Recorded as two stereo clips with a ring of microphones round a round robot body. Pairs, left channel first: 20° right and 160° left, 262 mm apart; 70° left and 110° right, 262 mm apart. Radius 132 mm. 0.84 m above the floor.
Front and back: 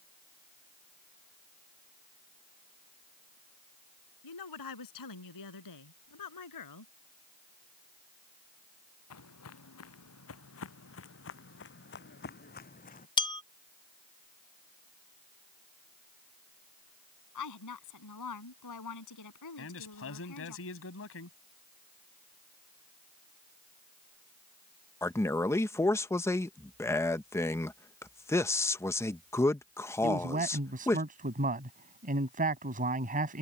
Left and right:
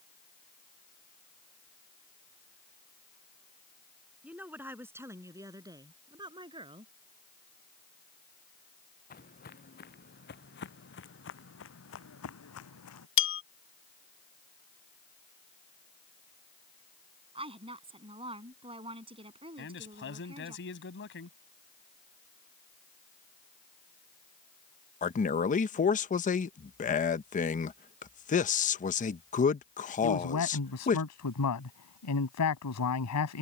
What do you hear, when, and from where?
4.2 s a woman speaking: 30° right; by 6.9 s 40° right
9.1 s footsteps: 10° left; by 13.1 s 40° left
13.2 s a bell: 45° left
17.4 s a woman speaking: 40° right
19.6 s a man speaking: 20° left
25.0 s a man speaking: 45° left
30.0 s a man speaking: 95° left